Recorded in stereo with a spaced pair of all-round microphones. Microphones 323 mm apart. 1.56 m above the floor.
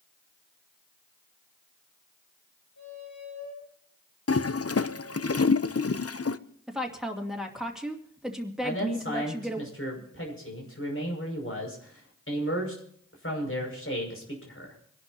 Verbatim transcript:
If I tell them that I've caught you, that you begged me to let you get away... Mister Peggotty to remain where he was, and emerged from their shade to speak to her.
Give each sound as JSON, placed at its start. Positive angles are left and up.
{"t": 2.8, "sound": "a squeak", "side_deg": 60, "distance_m": 7.0}
{"t": 4.3, "sound": "a toilet flushing", "side_deg": 45, "distance_m": 0.6}
{"t": 6.7, "sound": "a woman speaking", "side_deg": 0, "distance_m": 2.5}
{"t": 8.6, "sound": "a man speaking", "side_deg": 40, "distance_m": 6.0}